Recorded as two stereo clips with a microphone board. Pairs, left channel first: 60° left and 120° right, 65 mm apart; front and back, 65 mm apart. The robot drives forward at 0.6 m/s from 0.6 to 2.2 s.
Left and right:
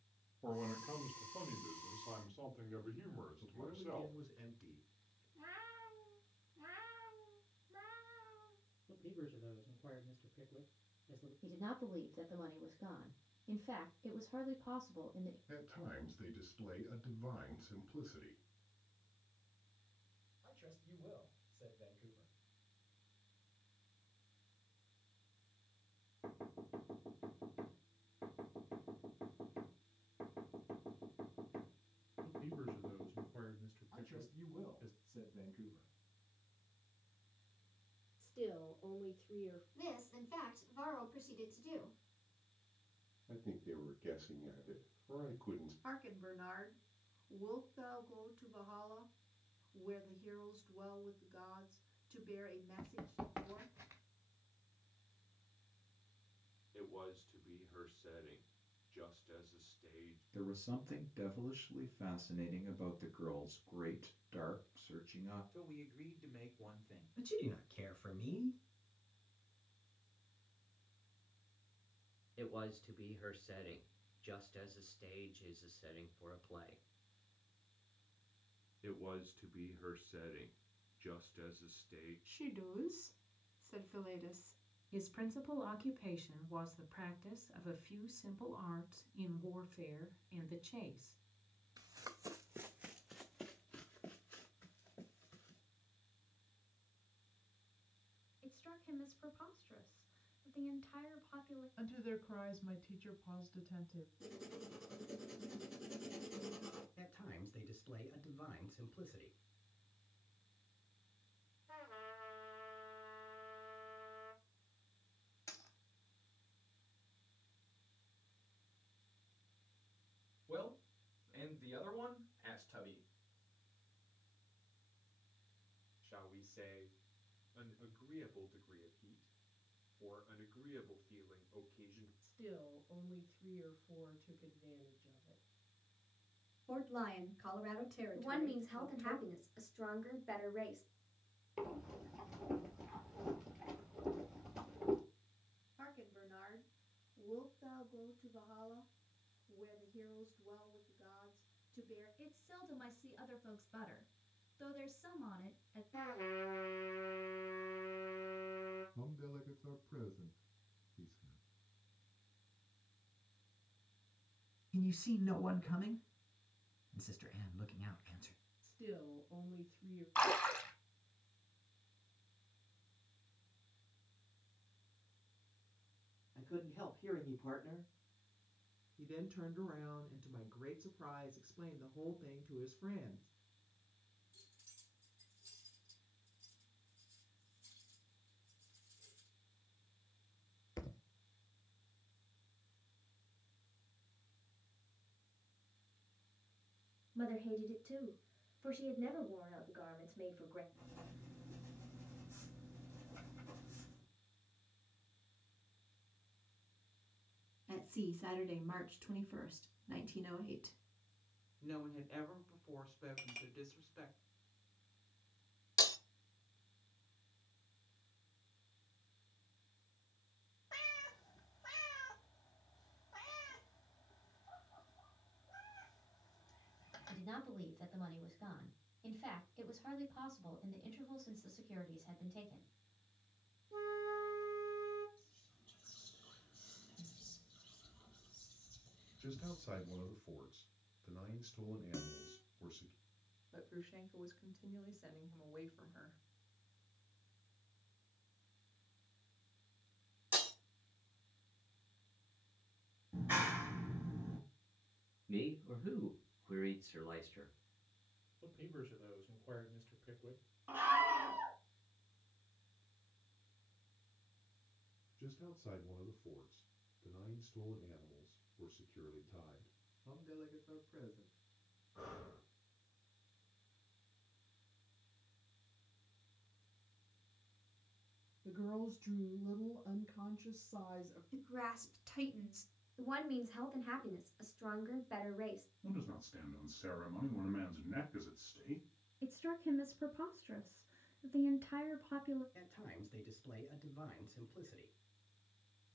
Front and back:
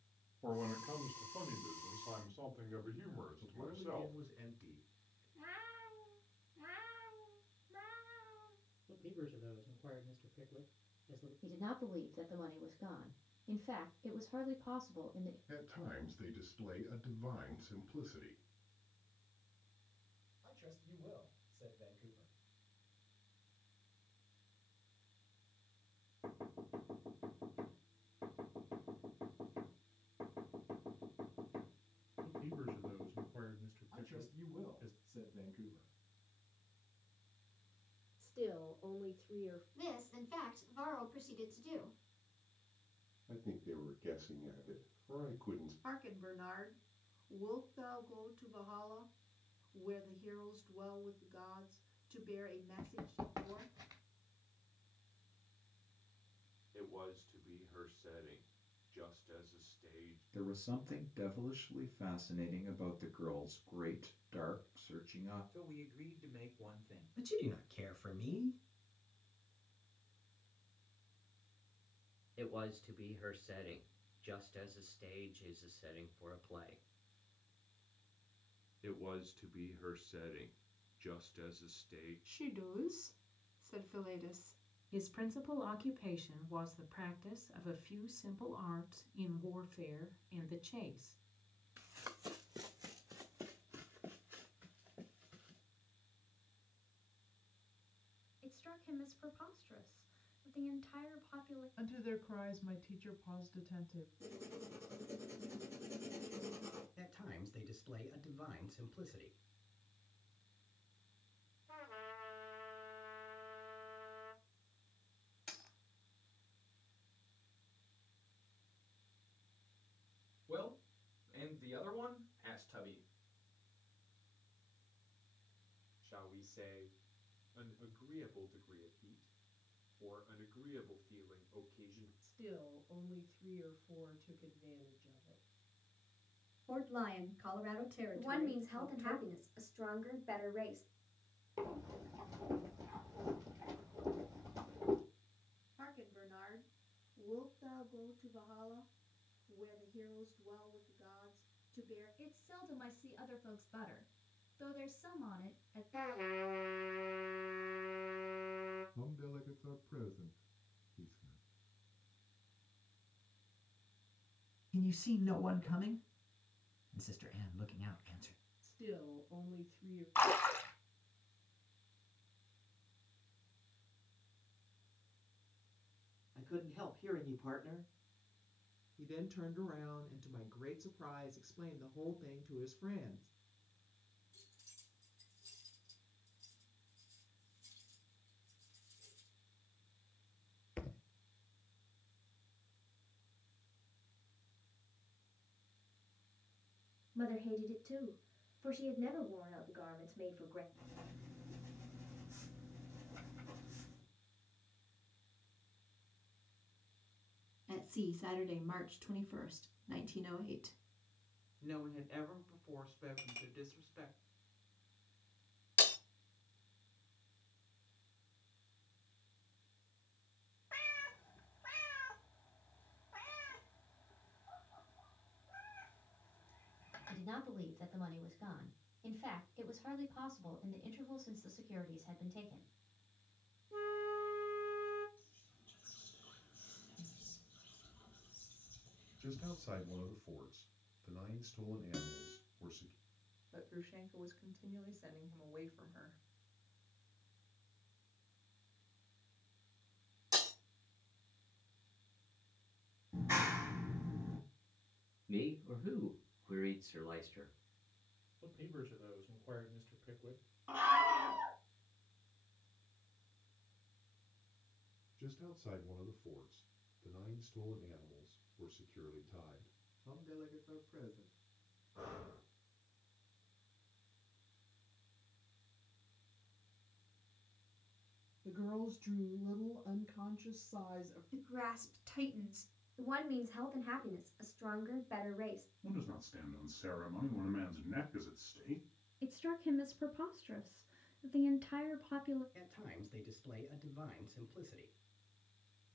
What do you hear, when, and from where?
0.4 s a man speaking: 150° left, 2.5 m; by 4.2 s 160° left, 3.5 m
3.4 s a man speaking: 160° left, 2 m
5.3 s a cat meowing: 145° right, 1.3 m
8.9 s a man speaking: 105° left, 2 m
11.4 s a woman speaking: 150° right, 3 m
15.5 s a man speaking: 175° left, 1.8 m
20.4 s a man speaking: 175° left, 4 m
26.2 s knocking: 165° left, 3 m
32.2 s a man speaking: 160° left, 2 m
33.9 s a man speaking: 175° right, 4 m
38.2 s a woman speaking: 140° left, 3 m
39.8 s a woman speaking: 80° left, 1.3 m
43.3 s a man speaking: 175° left, 3 m
45.8 s a woman speaking: 160° right, 1.3 m
52.8 s running footsteps: 140° left, 1.4 m; by 54.0 s 160° right, 1.2 m
56.7 s a man speaking: 155° left, 3.5 m
60.3 s a man speaking: 155° right, 2.5 m
65.5 s a man speaking: 150° left, 2.5 m
67.2 s a man speaking: 90° left, 1.3 m
72.4 s a man speaking: 125° left, 1.4 m
78.8 s a man speaking: 120° right, 1.2 m
82.2 s a woman speaking: 145° right, 1.2 m
84.9 s a woman speaking: 155° right, 1.2 m
91.8 s running footsteps: 135° right, 0.8 m; by 95.6 s 110° left, 1.9 m
98.4 s a woman speaking: 60° left, 1.1 m
101.8 s a woman speaking: 30° left, 1.1 m
104.2 s writing: 165° left, 0.8 m
107.0 s a man speaking: 105° left, 1.4 m
111.7 s a trumpet: 170° left, 3.5 m
115.5 s a dropped coin: 90° left, 1.0 m
120.5 s a man speaking: 170° right, 3.5 m
126.0 s a man speaking: straight behind, 2.5 m
132.2 s a woman speaking: 175° right, 1.8 m
136.7 s a woman speaking: 160° left, 1.7 m
138.2 s a woman speaking: 160° left, 2 m
141.6 s breathing: 160° left, 1.7 m
145.8 s a woman speaking: 170° right, 2.5 m
152.2 s a woman speaking: 25° right, 1.2 m
155.9 s a trumpet: 95° left, 2.0 m
158.9 s a man speaking: 30° left, 1.6 m
164.7 s a man speaking: 50° left, 1.2 m
168.6 s a woman speaking: 165° right, 1.9 m
170.2 s a splash: 15° left, 1.0 m
176.3 s a man speaking: 115° left, 2.5 m
179.0 s a woman speaking: 110° right, 1.2 m
184.3 s keys jangling: 175° right, 3 m
190.8 s a thud: 70° left, 0.5 m
197.2 s a woman speaking: 175° right, 2.5 m
200.7 s writing: 150° right, 2.5 m
207.7 s a woman speaking: 160° right, 1.4 m
211.6 s a woman speaking: 140° left, 1.6 m
213.2 s a clink: 145° left, 2 m
215.8 s breaking glass: 60° left, 0.5 m
220.7 s a cat meowing: 60° left, 0.6 m
227.1 s a woman speaking: 145° left, 3.5 m
233.7 s a flute: 130° right, 0.7 m
235.2 s whispering: 20° left, 1.4 m
239.2 s a man speaking: 170° left, 2.0 m
241.9 s a guitar: 95° left, 1.5 m
243.5 s a woman speaking: 165° left, 1.3 m
250.3 s breaking glass: straight behind, 3 m
253.1 s a clap: 165° right, 1.7 m
255.3 s a man speaking: 165° right, 3 m
258.4 s a man speaking: 175° left, 3.5 m
260.7 s a scream: 155° right, 1.3 m
265.2 s a man speaking: 100° left, 1.8 m
270.1 s a man speaking: 170° right, 1.8 m
271.9 s breathing: 160° left, 4 m
278.4 s a woman speaking: 150° right, 2 m
281.3 s a woman speaking: 175° left, 1.3 m
283.0 s a woman speaking: 165° left, 1.5 m
285.8 s a man speaking: straight behind, 2.5 m
289.2 s a woman speaking: 135° right, 1.4 m
292.5 s a man speaking: 115° left, 1.9 m